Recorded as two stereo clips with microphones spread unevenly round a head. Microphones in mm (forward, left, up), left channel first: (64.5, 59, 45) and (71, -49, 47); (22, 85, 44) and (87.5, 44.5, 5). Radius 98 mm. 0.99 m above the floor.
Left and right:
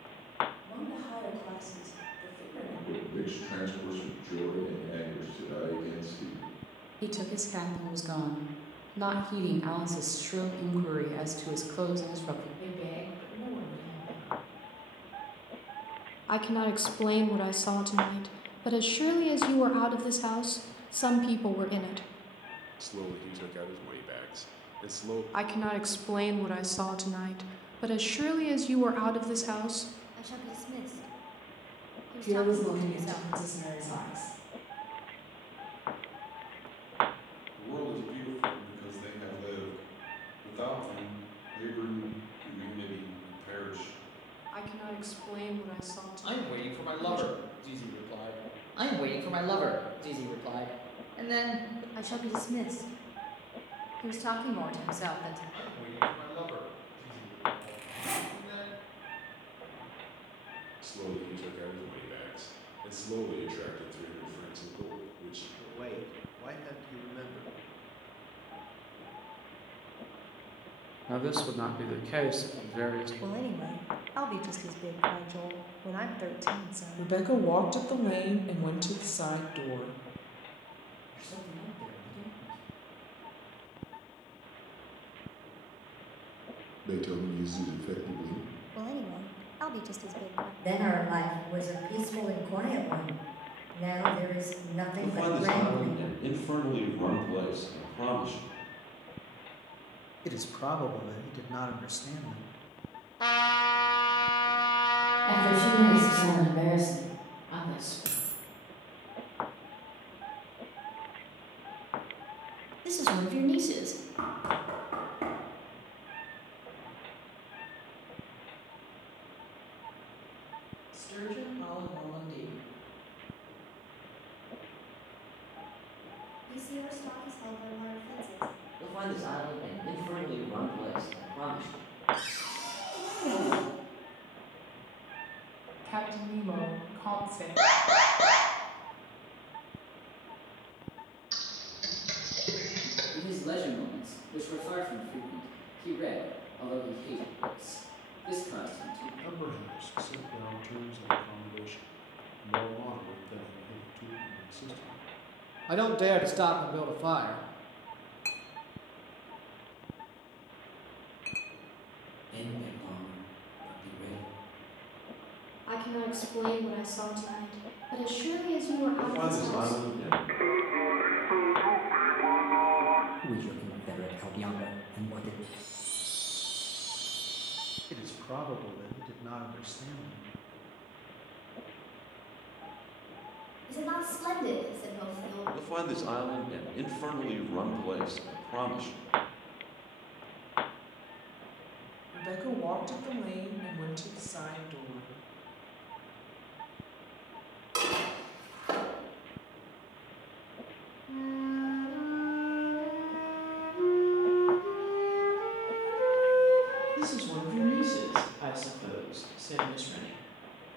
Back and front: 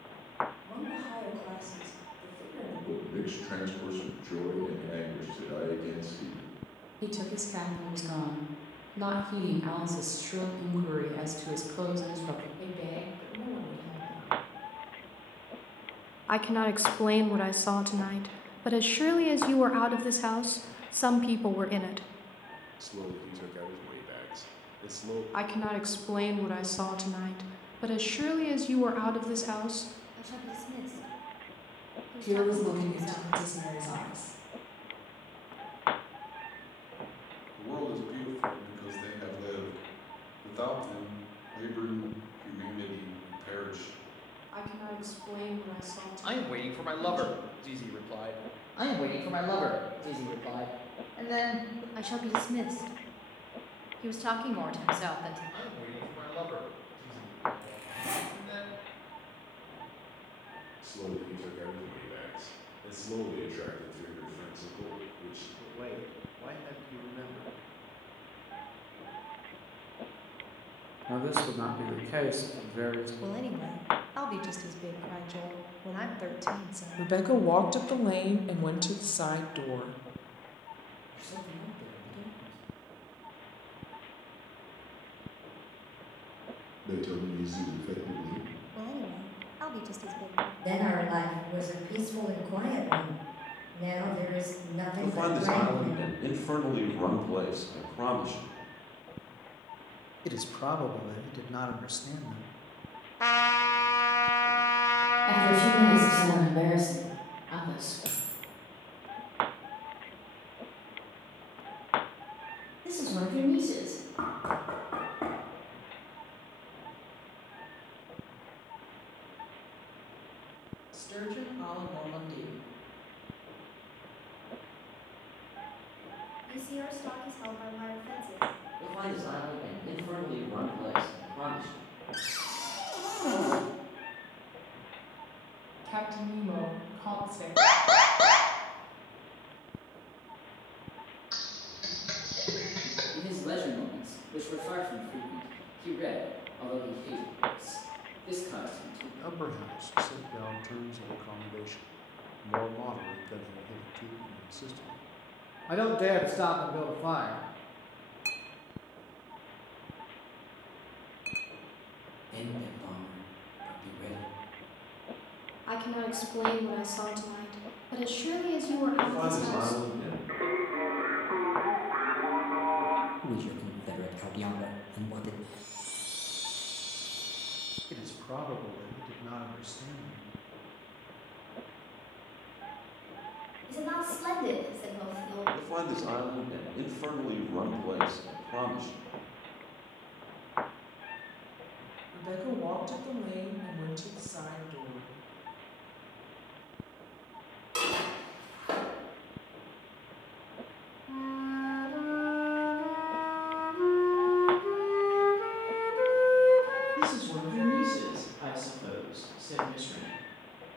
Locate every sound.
0.7 s a woman speaking: 50° left, 2.5 m; by 2.8 s 20° left, 2.5 m
2.9 s a man speaking: 85° left, 3.5 m
7.0 s a woman speaking: 30° right, 1.1 m
12.6 s a woman speaking: 125° left, 3.5 m
16.3 s a woman speaking: 60° left, 0.6 m
22.8 s a man speaking: 30° right, 0.7 m
25.3 s a woman speaking: straight ahead, 0.6 m
30.2 s a woman speaking: 35° right, 1.0 m
32.2 s a woman speaking: 125° left, 2.5 m
37.6 s a man speaking: 100° left, 2.0 m
44.5 s a woman speaking: 5° left, 1.8 m
46.2 s a man speaking: 65° left, 1.2 m
48.8 s a man speaking: 135° right, 0.8 m
52.0 s a woman speaking: 30° left, 1.3 m
55.5 s a man speaking: 115° left, 3.5 m
57.6 s a zipper: 5° left, 2.0 m
60.8 s a man speaking: 130° right, 1.1 m
65.6 s a man speaking: 5° left, 1.2 m
71.1 s a man speaking: 5° right, 1.1 m
73.2 s a woman speaking: 35° right, 0.8 m
77.0 s a woman speaking: 115° left, 0.6 m
81.1 s a man speaking: 175° left, 1.3 m
86.8 s a man speaking: 40° right, 1.0 m
88.8 s a woman speaking: 25° right, 0.6 m
90.6 s a woman speaking: 15° right, 3 m
95.0 s a man speaking: 85° left, 1.5 m
100.2 s a man speaking: 105° left, 0.7 m
103.2 s a trumpet: 75° left, 0.6 m
105.2 s a woman speaking: 115° left, 1.9 m
108.0 s a dropped coin: 35° right, 1.2 m
112.8 s a woman speaking: 90° right, 0.8 m
114.2 s knocking: 135° right, 1.0 m
120.9 s a woman speaking: 105° left, 2 m
126.5 s a woman speaking: 75° left, 1.7 m
128.8 s a man speaking: 5° right, 1.7 m
132.1 s a cupboard door: 135° left, 0.7 m
135.8 s a woman speaking: 20° right, 2.5 m
137.6 s an alarm: 140° left, 0.7 m
141.3 s typing on a keyboard: 130° right, 0.6 m
143.1 s a man speaking: 45° left, 3 m
149.2 s a man speaking: 90° left, 0.9 m
155.7 s a man speaking: 120° right, 0.6 m
158.2 s a clink: 25° left, 0.5 m
162.3 s a man speaking: 90° left, 2.5 m
165.7 s a woman speaking: 125° left, 1.3 m
169.0 s a man speaking: 15° left, 3 m
170.3 s singing: 80° right, 0.5 m
173.2 s a man speaking: 165° left, 0.8 m
175.4 s a chime: 45° right, 1.8 m
177.9 s a man speaking: 10° right, 0.8 m
183.7 s a woman speaking: 45° left, 3.5 m
185.5 s a man speaking: 10° left, 1.3 m
192.1 s a woman speaking: 5° left, 2 m
197.8 s dishes clattering: 35° right, 2.5 m
201.1 s a flute: 110° left, 0.7 m
207.0 s a woman speaking: 70° right, 0.9 m